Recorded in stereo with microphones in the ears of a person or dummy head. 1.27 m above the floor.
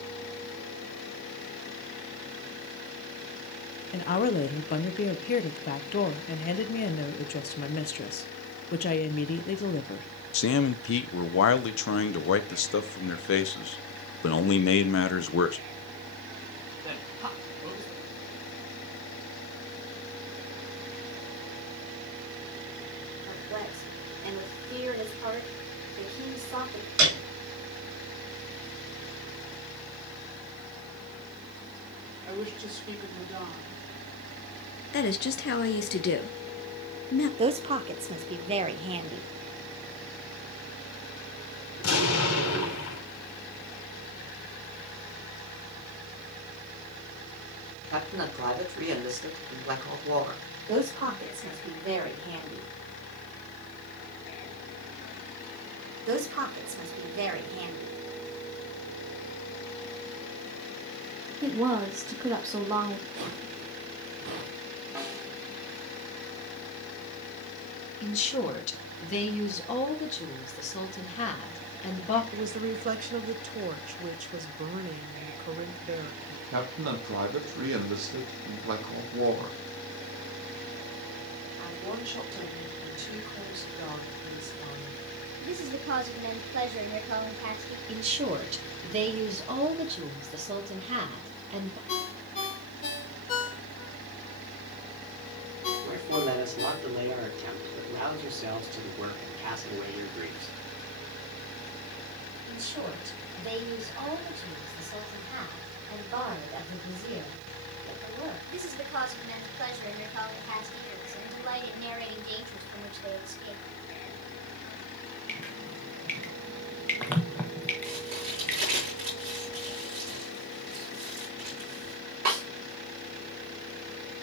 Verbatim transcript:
An hour later, Bunderby appeared at the back door and handed me a note addressed to my mistress, which I immediately delivered. Sam and Pete were wildly trying to wipe the stuff from their faces, but only made matters worse. Perplexed, and with fear in his heart, the king softly... I wish to speak with Madame. That is just how I used to do. Now, those pockets must be very handy. Captain of private re-enlisted in Black Hawk War. Those pockets must be very handy. Those pockets must be very handy. It was to put up so long. In short, they used all the tools the Sultan had, and the buck was the reflection of the torch which was burning in the Corinth barrack. Captain and private re-enlisted in Black Hawk War. And one shot only and two calls of dog in his fire. This is the cause of men's pleasure in your calling, Patsy. In short, they used all the tools the Sultan had, and... Wherefore let us not delay our attempt, but rouse yourselves to the work and cast away your griefs. In short, they used all the tools the Sultan had, and borrowed of the vizier. But the work... This is the cause of men's pleasure in their calling past years, and delight in narrating dangers from which they escaped.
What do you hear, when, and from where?
3.9 s a woman speaking: 45° left (ahead or behind), 0.7 m
10.3 s a man speaking: 65° left (ahead or behind), 0.7 m
16.8 s a man speaking: 20° right (ahead or behind), 1.9 m
23.2 s a woman speaking: 60° right (ahead or behind), 5 m
27.0 s a piano: 75° right (ahead or behind), 5 m
32.2 s a woman speaking: 25° right (ahead or behind), 2.5 m
34.9 s a woman speaking: 50° left (ahead or behind), 0.8 m
37.4 s a woman speaking: 30° right (ahead or behind), 0.8 m
41.8 s an explosion: 80° left, 3 m
47.9 s a man speaking: 60° right (ahead or behind), 3.5 m
50.7 s a woman speaking: 45° right (ahead or behind), 5.5 m
56.1 s a woman speaking: 65° right (ahead or behind), 3 m
61.4 s a woman speaking: 20° right (ahead or behind), 1.8 m
63.1 s footsteps: 60° right (ahead or behind), 2.5 m; by 64.7 s 55° right (ahead or behind), 2.5 m
65.0 s a snare drum: 15° right (ahead or behind), 2 m
68.0 s a woman speaking: 40° left (ahead or behind), 2.5 m
72.3 s a woman speaking: 40° right (ahead or behind), 0.8 m
76.5 s a man speaking: 75° right (ahead or behind), 1.6 m
81.6 s a woman speaking: 60° right (ahead or behind), 4 m
85.4 s a woman speaking: 70° right (ahead or behind), 0.9 m
87.9 s a woman speaking: 35° right (ahead or behind), 1.6 m
91.9 s a ringtone: 40° left (ahead or behind), 2 m
95.8 s a man speaking: 45° right (ahead or behind), 4.5 m
102.5 s a woman speaking: 60° right (ahead or behind), 6 m
108.5 s a woman speaking: 80° right, 3 m
115.3 s dripping: 5° left (ahead or behind), 1.2 m
117.8 s a crack: 40° right (ahead or behind), 6.5 m
122.2 s a snare drum: 45° right (ahead or behind), 4.5 m